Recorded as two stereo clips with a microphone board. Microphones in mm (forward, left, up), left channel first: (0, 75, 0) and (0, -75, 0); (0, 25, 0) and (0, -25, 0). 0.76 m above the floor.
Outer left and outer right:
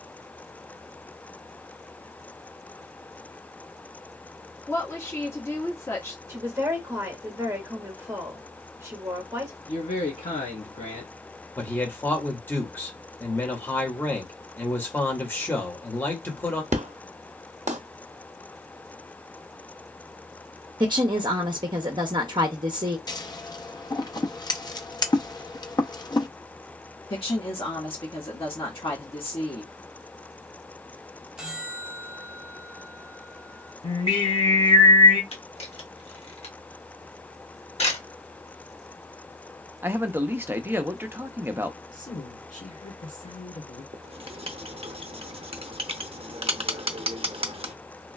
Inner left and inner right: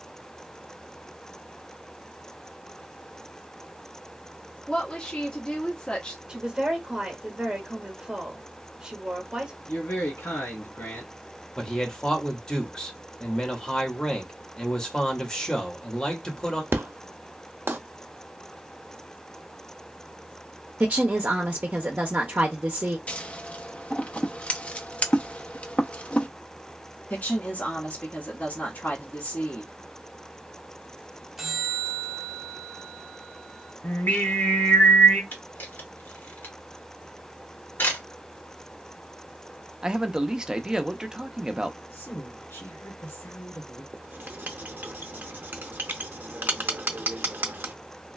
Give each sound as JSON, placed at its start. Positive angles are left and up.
{"t": 4.7, "sound": "a woman speaking", "side_deg": 20, "distance_m": 1.1}
{"t": 6.3, "sound": "a woman speaking", "side_deg": -20, "distance_m": 1.0}
{"t": 9.7, "sound": "a man speaking", "side_deg": 50, "distance_m": 1.6}
{"t": 11.6, "sound": "a man speaking", "side_deg": 15, "distance_m": 1.2}
{"t": 16.7, "sound": "an explosion", "side_deg": -50, "distance_m": 0.6}
{"t": 20.8, "sound": "a woman speaking", "side_deg": -30, "distance_m": 0.7}
{"t": 23.1, "sound": "scissors", "side_deg": 25, "distance_m": 0.5}
{"t": 27.1, "sound": "a woman speaking", "side_deg": 35, "distance_m": 1.2}
{"t": 31.4, "sound": "a bell", "side_deg": -5, "distance_m": 0.9}
{"t": 33.8, "sound": "singing", "side_deg": 40, "distance_m": 1.5}
{"t": 35.3, "sound": "a camera shutter", "side_deg": 45, "distance_m": 1.3}
{"t": 39.8, "sound": "a man speaking", "side_deg": -15, "distance_m": 0.5}
{"t": 41.9, "sound": "a woman speaking", "side_deg": 60, "distance_m": 2.0}
{"t": 43.9, "sound": "writing", "side_deg": -40, "distance_m": 0.5}